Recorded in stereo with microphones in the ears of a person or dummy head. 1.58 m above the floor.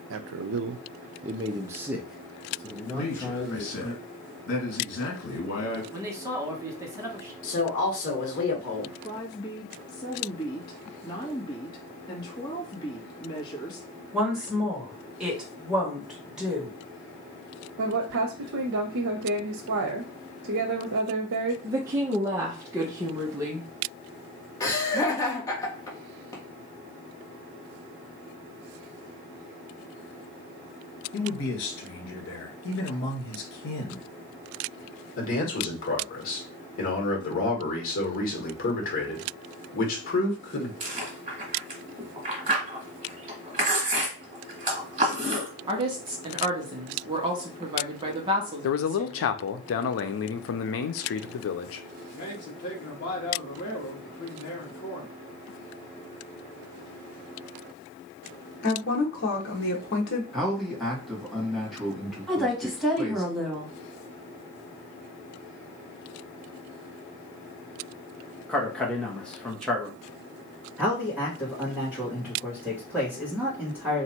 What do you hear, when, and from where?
0.1 s a man speaking: 75° right (ahead or behind), 0.6 m; by 3.9 s 15° left (ahead or behind), 1.7 m
2.9 s a man speaking: 60° left (ahead or behind), 2 m
5.9 s a man speaking: 15° right (ahead or behind), 1.3 m
7.4 s a man speaking: 45° left (ahead or behind), 2.0 m
9.0 s a woman speaking: 20° left (ahead or behind), 1.7 m
14.1 s a woman speaking: 5° right (ahead or behind), 1.7 m
17.8 s a woman speaking: 65° right (ahead or behind), 0.6 m
21.6 s a woman speaking: 15° right (ahead or behind), 0.8 m
24.6 s laughter: 15° left (ahead or behind), 1.8 m
31.1 s a man speaking: 65° left (ahead or behind), 2 m
35.2 s a man speaking: 45° left (ahead or behind), 1.8 m
40.8 s chewing: 35° right (ahead or behind), 1.6 m
45.7 s a woman speaking: 25° right (ahead or behind), 1.0 m
48.6 s a man speaking: 70° left (ahead or behind), 0.6 m
52.1 s a man speaking: 40° left (ahead or behind), 1.5 m
58.6 s a woman speaking: 50° left (ahead or behind), 1.4 m
60.3 s a man speaking: centre (ahead or behind), 2 m
62.3 s a woman speaking: centre (ahead or behind), 2 m
68.5 s a man speaking: 5° left (ahead or behind), 1.2 m
70.8 s a man speaking: 5° left (ahead or behind), 1.9 m